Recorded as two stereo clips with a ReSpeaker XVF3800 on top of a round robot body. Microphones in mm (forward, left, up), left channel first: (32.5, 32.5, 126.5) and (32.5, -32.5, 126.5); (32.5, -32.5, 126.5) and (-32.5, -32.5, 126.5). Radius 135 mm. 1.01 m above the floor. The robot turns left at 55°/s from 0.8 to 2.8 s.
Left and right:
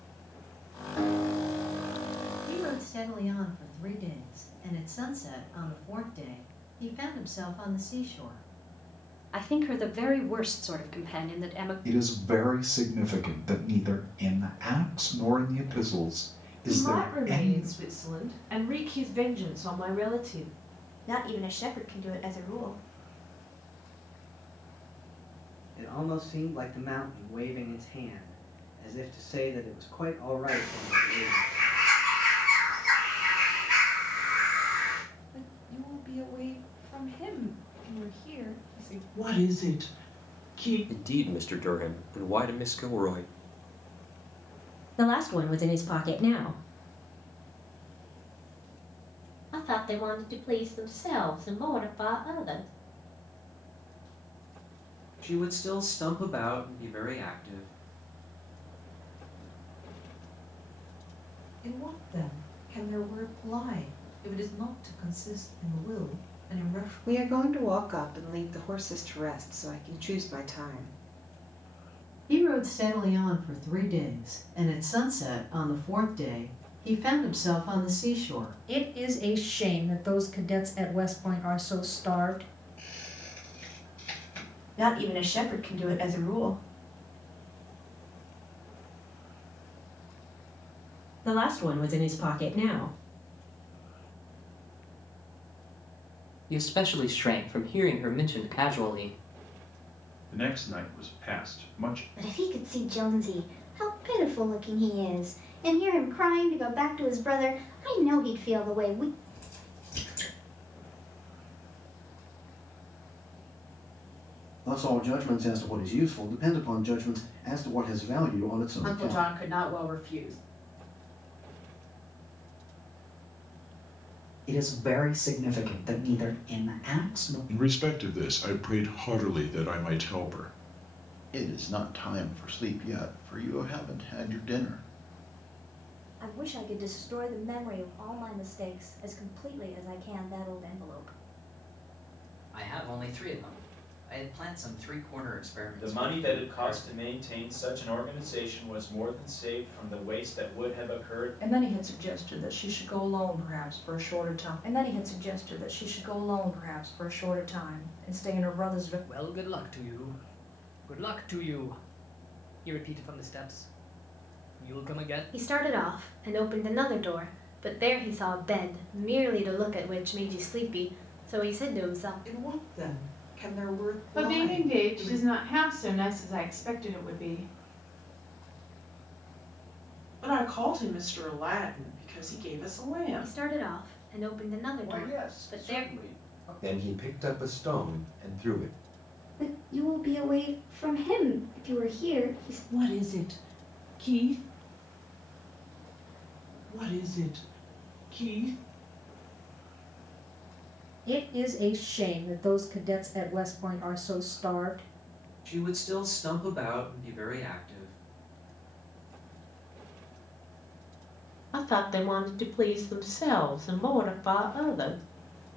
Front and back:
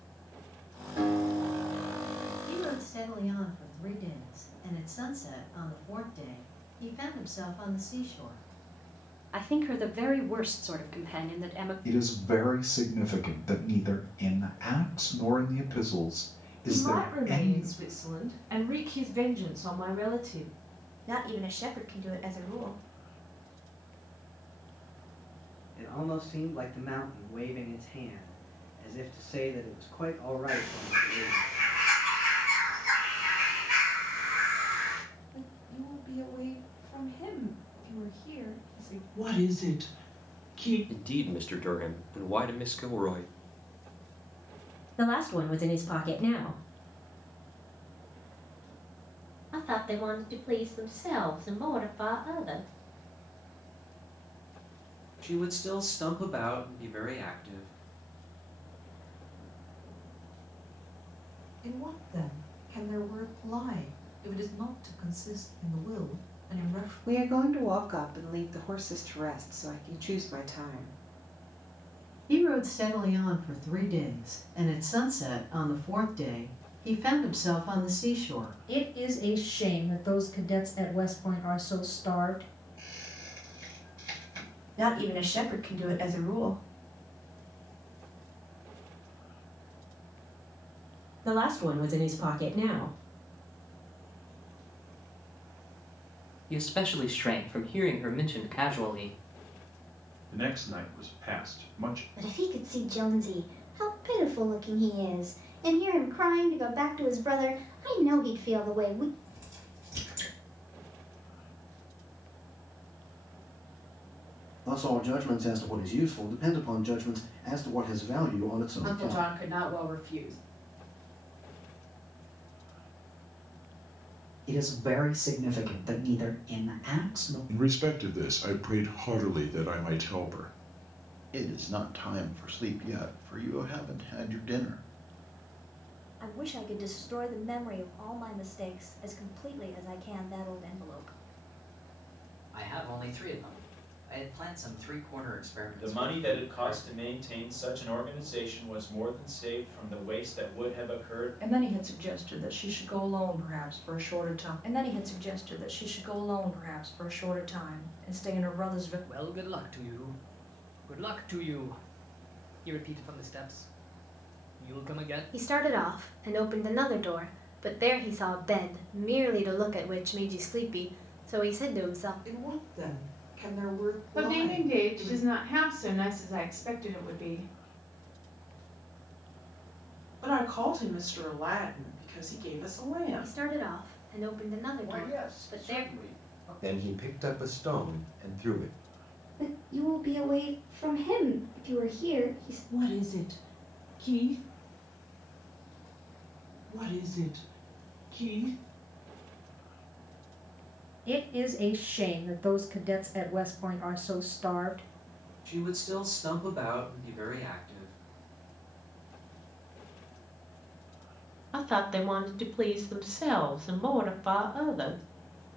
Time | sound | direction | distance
1.0 | a guitar | straight behind | 1.3 m
2.5 | a woman speaking | 55° left | 1.1 m
9.3 | a woman speaking | 160° left | 0.7 m
11.8 | a man speaking | 45° right | 0.5 m
16.7 | a woman speaking | 145° right | 1.1 m
21.1 | a woman speaking | 135° left | 0.7 m
25.8 | a man speaking | 65° left | 0.8 m
30.5 | a bird | 175° right | 0.7 m
35.3 | a woman speaking | 20° left | 0.9 m
39.1 | a woman speaking | 85° left | 1.2 m
40.9 | a man speaking | 60° left | 0.5 m
45.0 | a woman speaking | 60° left | 0.5 m
49.5 | a woman speaking | 110° left | 0.9 m
55.2 | a man speaking | 100° left | 0.7 m
61.6 | a woman speaking | 140° left | 1.4 m
67.1 | a woman speaking | 150° right | 1.4 m
72.3 | a woman speaking | 145° right | 1.0 m
78.7 | a woman speaking | 5° left | 0.9 m
82.8 | a squeak | 150° left | 1.9 m
84.8 | a woman speaking | 160° left | 1.7 m
91.2 | a woman speaking | 145° left | 1.0 m
96.5 | a man speaking | 75° left | 0.6 m
100.3 | a man speaking | 170° left | 0.9 m
102.2 | a woman speaking | 160° right | 0.9 m
109.2 | a crack | 140° left | 1.5 m
114.7 | a man speaking | 85° left | 0.8 m
118.8 | a woman speaking | 170° left | 1.8 m
124.5 | a man speaking | 165° left | 1.5 m
127.5 | a man speaking | 175° right | 0.7 m
131.3 | a man speaking | 140° left | 0.7 m
136.2 | a woman speaking | 100° right | 0.7 m
142.5 | a man speaking | 160° right | 1.5 m
145.8 | a man speaking | 90° left | 1.3 m
151.4 | a woman speaking | 115° left | 1.0 m
154.6 | a woman speaking | 90° left | 1.0 m
159.1 | a man speaking | 130° left | 0.6 m
165.3 | a woman speaking | 140° right | 0.6 m
172.2 | a woman speaking | 170° left | 1.5 m
174.2 | a woman speaking | 175° right | 1.4 m
180.2 | a woman speaking | 155° right | 1.5 m
183.2 | a woman speaking | 165° left | 0.9 m
184.8 | a man speaking | 85° left | 1.3 m
186.6 | a man speaking | 135° right | 0.6 m
189.4 | a woman speaking | 175° right | 1.4 m
192.7 | a woman speaking | 5° left | 0.6 m
196.7 | a woman speaking | 165° right | 1.7 m
201.1 | a woman speaking | 115° right | 0.6 m
205.4 | a man speaking | straight behind | 1.3 m
211.5 | a woman speaking | 105° left | 0.7 m